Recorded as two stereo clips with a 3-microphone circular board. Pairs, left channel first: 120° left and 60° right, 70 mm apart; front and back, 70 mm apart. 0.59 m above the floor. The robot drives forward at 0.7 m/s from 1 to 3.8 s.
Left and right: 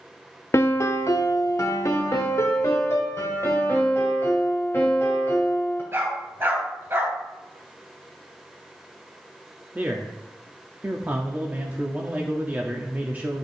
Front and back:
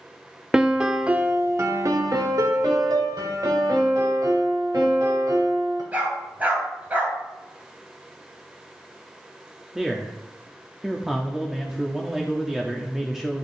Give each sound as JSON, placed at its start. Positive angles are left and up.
{"t": 0.5, "sound": "a piano", "azimuth_deg": 105, "distance_m": 0.5}
{"t": 5.9, "sound": "a dog barking", "azimuth_deg": -115, "distance_m": 3.5}
{"t": 9.8, "sound": "a man speaking", "azimuth_deg": -100, "distance_m": 0.7}